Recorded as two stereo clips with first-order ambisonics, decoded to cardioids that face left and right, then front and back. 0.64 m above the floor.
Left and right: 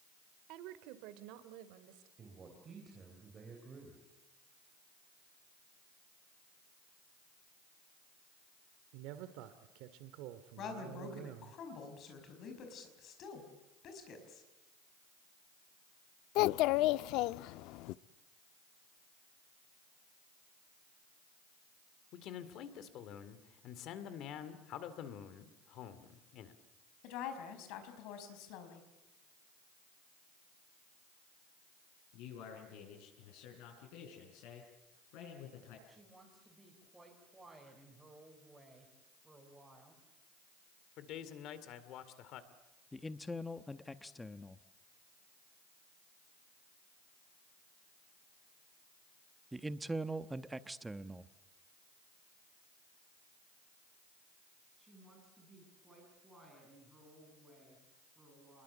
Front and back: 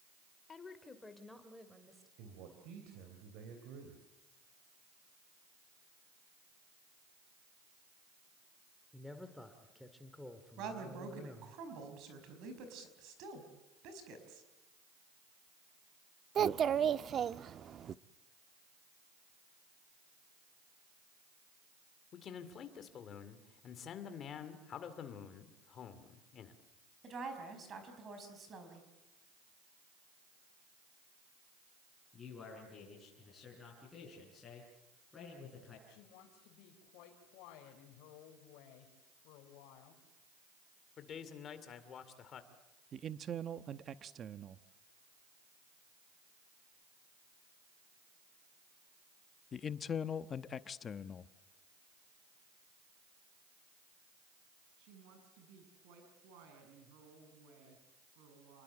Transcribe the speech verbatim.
Edward Cooper did not live on this. In what detail do they agree? He never thought of catching cold from rather broken and crumbled, certainly, but still biscuits. The dirty thing. We can inflate this balloon and send the man out of the moon home in it. The driver started the horses slowly. You are engaged in a certain occupation, say, writing with a type. She wants to be quite quiet in her old way for a while. For days and nights I have watched the hut. The internal and external. The internal and external. She wants to be quite quiet in her old way for a while.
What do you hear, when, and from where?
0.5 s a woman speaking: 65° right, 1.7 m; by 2.1 s 100° right, 2.5 m
2.2 s a man speaking: 155° right, 3.5 m
8.9 s a man speaking: 85° right, 1.5 m
10.6 s a woman speaking: 140° left, 5 m
16.4 s a child speaking: 115° left, 0.5 m
22.1 s a man speaking: 55° left, 2.5 m
27.0 s a woman speaking: 115° left, 5 m
32.1 s a man speaking: 75° left, 6 m
35.9 s a woman speaking: 10° right, 3.5 m
41.0 s a man speaking: 55° left, 2.5 m
42.9 s a man speaking: 165° left, 0.6 m
49.5 s a man speaking: 15° right, 0.7 m
54.8 s a woman speaking: 170° right, 6 m